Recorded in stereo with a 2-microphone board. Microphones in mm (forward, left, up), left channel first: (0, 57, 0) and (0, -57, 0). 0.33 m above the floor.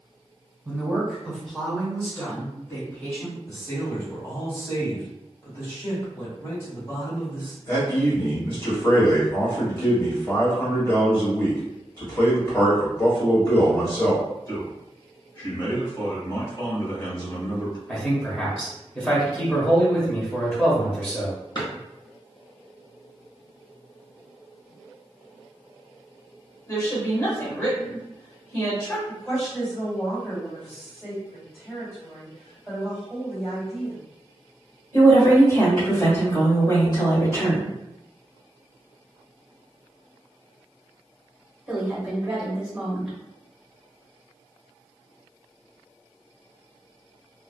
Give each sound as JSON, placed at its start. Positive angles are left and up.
{"t": 0.7, "sound": "a woman speaking", "side_deg": -15, "distance_m": 1.0}
{"t": 3.5, "sound": "a man speaking", "side_deg": 40, "distance_m": 1.5}
{"t": 7.7, "sound": "a man speaking", "side_deg": 25, "distance_m": 1.4}
{"t": 14.5, "sound": "a man speaking", "side_deg": 35, "distance_m": 1.0}
{"t": 17.9, "sound": "a man speaking", "side_deg": 10, "distance_m": 0.9}
{"t": 21.6, "sound": "a drawer", "side_deg": 40, "distance_m": 0.8}
{"t": 26.7, "sound": "a woman speaking", "side_deg": 25, "distance_m": 1.0}
{"t": 29.1, "sound": "a woman speaking", "side_deg": 5, "distance_m": 1.8}
{"t": 34.9, "sound": "a woman speaking", "side_deg": 25, "distance_m": 1.1}
{"t": 41.7, "sound": "a woman speaking", "side_deg": -10, "distance_m": 1.2}